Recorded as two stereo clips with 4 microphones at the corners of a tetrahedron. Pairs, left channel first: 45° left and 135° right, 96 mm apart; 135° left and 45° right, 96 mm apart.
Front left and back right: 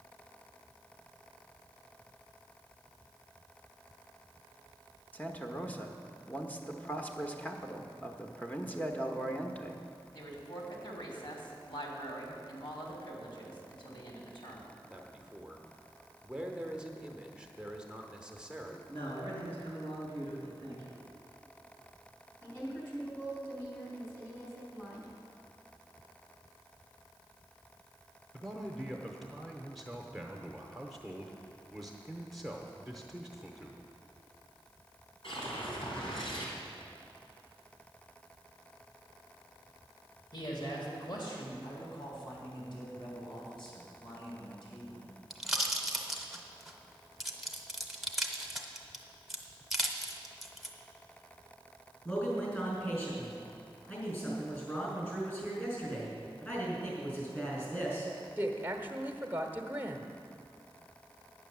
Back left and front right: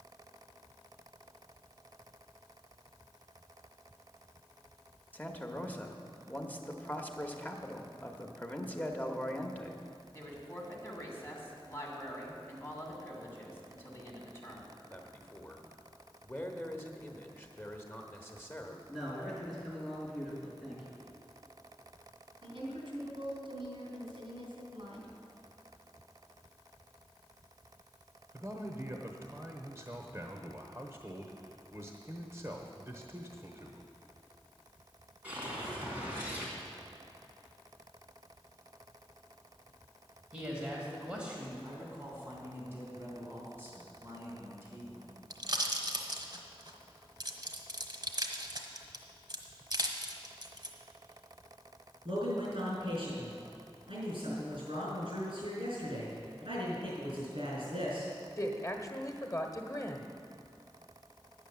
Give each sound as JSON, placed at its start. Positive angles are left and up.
{"t": 5.1, "sound": "a man speaking", "azimuth_deg": 95, "distance_m": 0.9}
{"t": 10.1, "sound": "a woman speaking", "azimuth_deg": 70, "distance_m": 2.5}
{"t": 14.9, "sound": "a man speaking", "azimuth_deg": 155, "distance_m": 1.1}
{"t": 18.9, "sound": "a man speaking", "azimuth_deg": 40, "distance_m": 4.5}
{"t": 22.4, "sound": "a woman speaking", "azimuth_deg": -20, "distance_m": 3.5}
{"t": 28.3, "sound": "a man speaking", "azimuth_deg": -45, "distance_m": 0.9}
{"t": 35.2, "sound": "a whoosh", "azimuth_deg": 25, "distance_m": 2.5}
{"t": 40.3, "sound": "a man speaking", "azimuth_deg": 30, "distance_m": 2.0}
{"t": 41.6, "sound": "a man speaking", "azimuth_deg": 15, "distance_m": 3.5}
{"t": 45.3, "sound": "a pop", "azimuth_deg": -50, "distance_m": 1.1}
{"t": 52.0, "sound": "a man speaking", "azimuth_deg": -25, "distance_m": 5.0}
{"t": 58.4, "sound": "a woman speaking", "azimuth_deg": 165, "distance_m": 1.2}